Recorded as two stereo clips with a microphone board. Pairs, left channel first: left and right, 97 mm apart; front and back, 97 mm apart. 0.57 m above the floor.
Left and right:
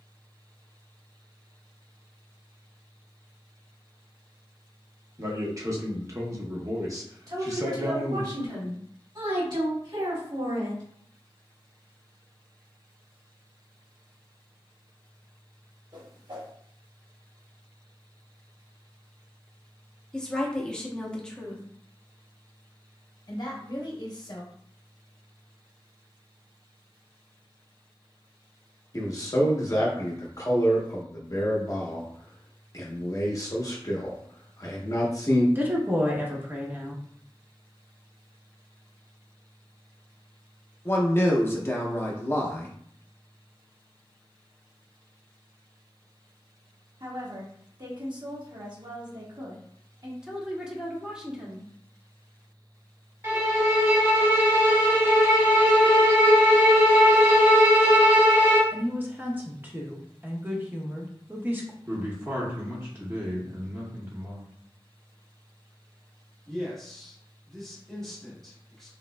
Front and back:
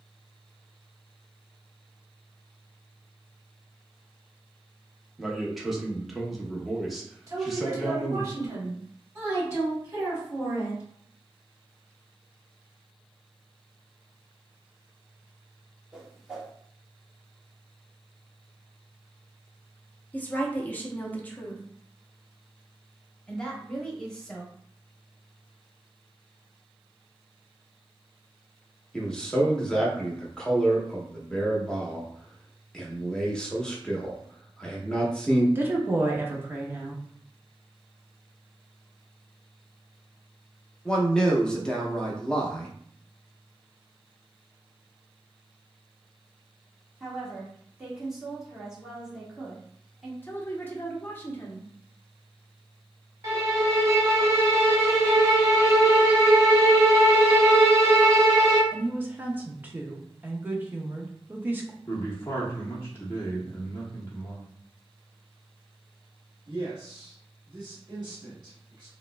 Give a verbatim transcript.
Not yet trusting the tones of her voice, Tell she sat down in Washington. I don't care for it. He's right that you should know the truth. And that really is so. He was so exactly the color of the bare bough and lay so still. I have not seen... Did her boy ever pray now? One knows a downright lie. However, they consoled her as well as they could, and told we were to go to Washington. And he was handsome, too, and good-humored, though these... would be far too much today and nothing tomorrow. Yes, this instant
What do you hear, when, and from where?
5.2 s a man speaking: 95° right, 0.8 m
7.3 s a woman speaking: 125° right, 1.6 m
9.2 s a woman speaking: 125° right, 1.8 m
15.9 s a whoosh: 95° right, 0.9 m
20.1 s a woman speaking: 25° left, 0.6 m
23.3 s a woman speaking: 80° left, 0.9 m
28.9 s a man speaking: 75° left, 0.7 m
35.5 s a woman speaking: 140° right, 0.6 m
40.9 s a man speaking: 70° left, 0.7 m
47.0 s a woman speaking: 95° right, 1.1 m
50.2 s a woman speaking: 20° right, 0.7 m
53.2 s a violin: 140° right, 1.1 m
58.7 s a woman speaking: 135° right, 0.7 m
61.9 s a man speaking: 50° right, 0.8 m
66.5 s a man speaking: 175° left, 1.3 m